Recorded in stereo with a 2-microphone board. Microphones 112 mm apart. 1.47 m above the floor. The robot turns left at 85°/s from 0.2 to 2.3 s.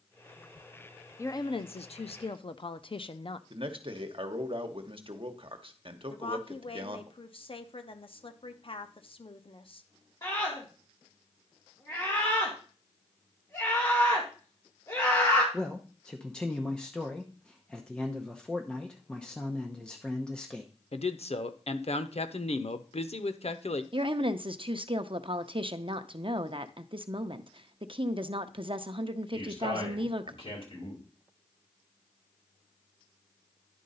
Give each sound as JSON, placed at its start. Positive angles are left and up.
{"t": 1.2, "sound": "a woman speaking", "azimuth_deg": 155, "distance_m": 0.5}
{"t": 3.5, "sound": "a man speaking", "side_deg": -55, "distance_m": 1.0}
{"t": 6.1, "sound": "a woman speaking", "side_deg": 55, "distance_m": 0.8}
{"t": 10.2, "sound": "a scream", "side_deg": 30, "distance_m": 2.0}
{"t": 15.5, "sound": "a man speaking", "side_deg": 10, "distance_m": 0.8}
{"t": 20.9, "sound": "a man speaking", "side_deg": 75, "distance_m": 0.7}
{"t": 23.9, "sound": "a woman speaking", "side_deg": -50, "distance_m": 0.6}
{"t": 29.3, "sound": "a man speaking", "side_deg": 60, "distance_m": 5.0}